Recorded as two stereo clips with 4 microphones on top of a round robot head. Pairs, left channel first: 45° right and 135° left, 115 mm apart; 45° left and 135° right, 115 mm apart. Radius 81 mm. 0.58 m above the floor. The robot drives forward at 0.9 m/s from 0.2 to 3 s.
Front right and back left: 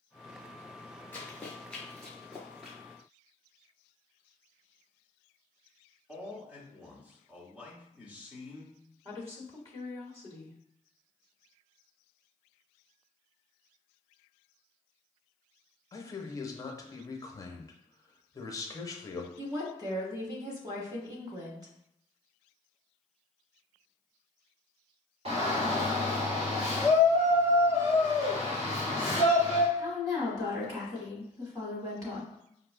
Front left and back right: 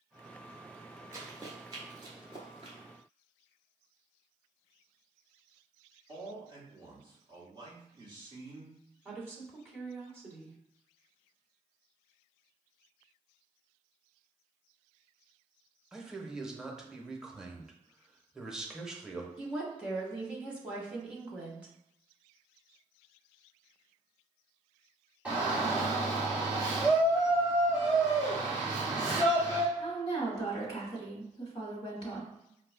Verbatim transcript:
All at once, a light is seen out of simple curiosity. I fear he is not to be reclaimed. There is scarcely a... He went there, leaving his wife in England. How now, daughter Kathleen, the father went on.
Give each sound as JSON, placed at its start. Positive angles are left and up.
{"t": 1.1, "sound": "running footsteps", "azimuth_deg": -100, "distance_m": 0.5}
{"t": 6.1, "sound": "a man speaking", "azimuth_deg": -150, "distance_m": 1.5}
{"t": 9.1, "sound": "a woman speaking", "azimuth_deg": 160, "distance_m": 1.8}
{"t": 15.9, "sound": "a man speaking", "azimuth_deg": -55, "distance_m": 0.7}
{"t": 19.4, "sound": "a woman speaking", "azimuth_deg": 155, "distance_m": 1.1}
{"t": 25.2, "sound": "a shout", "azimuth_deg": 150, "distance_m": 1.7}
{"t": 29.8, "sound": "a woman speaking", "azimuth_deg": 90, "distance_m": 1.3}